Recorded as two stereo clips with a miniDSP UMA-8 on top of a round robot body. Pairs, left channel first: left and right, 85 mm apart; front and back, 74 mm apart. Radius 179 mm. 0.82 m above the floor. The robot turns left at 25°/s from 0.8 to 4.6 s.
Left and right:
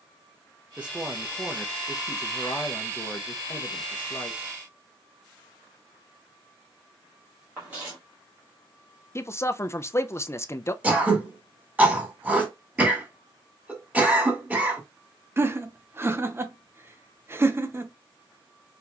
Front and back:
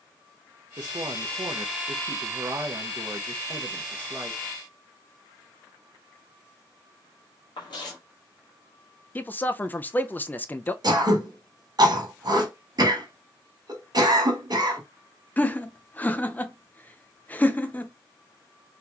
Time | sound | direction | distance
0.8 | a woman speaking | 165° right | 0.8 m
7.6 | footsteps | 20° right | 1.1 m
9.2 | a man speaking | 50° left | 0.5 m
10.8 | throat clearing | 165° right | 1.7 m
15.4 | laughter | 50° right | 0.9 m